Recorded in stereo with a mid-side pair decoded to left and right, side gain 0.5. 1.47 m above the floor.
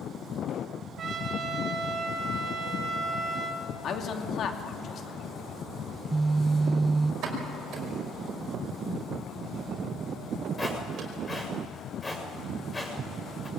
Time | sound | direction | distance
1.0 | a trumpet | 50° right | 3.5 m
3.8 | a man speaking | 55° left | 2.5 m
5.9 | a phone buzzing | 25° right | 0.8 m
7.2 | a pop | 65° right | 5 m
10.6 | footsteps | 20° left | 7 m